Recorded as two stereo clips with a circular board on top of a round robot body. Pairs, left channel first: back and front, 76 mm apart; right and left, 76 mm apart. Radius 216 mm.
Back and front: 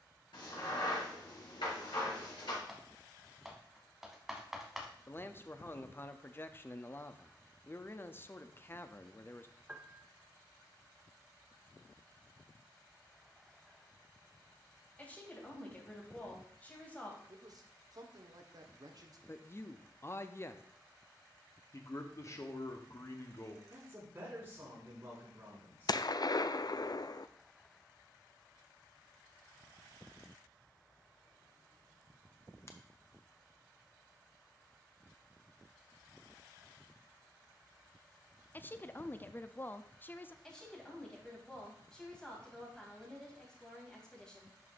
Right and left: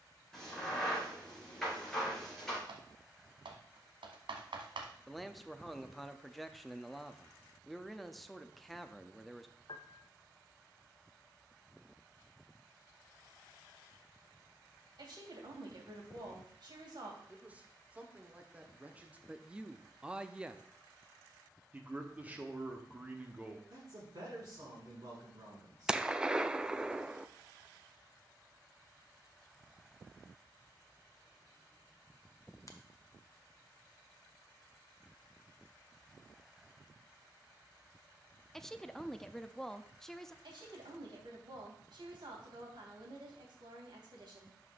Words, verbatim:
The lamps were hung upon a projection in the lava. We were in a sort of cavern where there was... If she could only get rid of Wool, she resolved. It was something like that wretched... But you, ah yeah. He gripped the shoulder of Green and Gold. That's a better song than Welcome Robins. If she could only get rid of Wool, she resolved. If she could only get rid of Wool, she resolved to go upon a limited exploring expedition.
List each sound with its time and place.
0.3 s a crack: 175° right, 4 m
2.7 s typing on a keyboard: 85° left, 0.9 m
5.1 s a man speaking: straight behind, 0.9 m
9.7 s a piano: 75° right, 0.6 m
15.0 s a woman speaking: 110° left, 3 m
17.3 s a man speaking: 20° left, 1.5 m
19.3 s a man speaking: 155° left, 0.9 m
21.7 s a man speaking: 150° left, 1.3 m
23.7 s a man speaking: 60° left, 5 m
25.9 s a gunshot: 165° left, 0.6 m
32.7 s a finger snap: 130° right, 1.3 m
38.5 s a woman speaking: 170° right, 0.8 m
40.4 s a woman speaking: 100° left, 3 m